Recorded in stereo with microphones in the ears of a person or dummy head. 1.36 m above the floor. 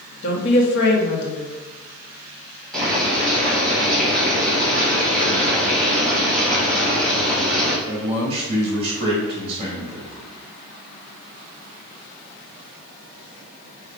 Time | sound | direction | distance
0.2 | a woman speaking | 65° left (ahead or behind) | 1.2 m
2.7 | boiling | centre (ahead or behind) | 2.0 m
7.8 | a man speaking | 30° right (ahead or behind) | 2.0 m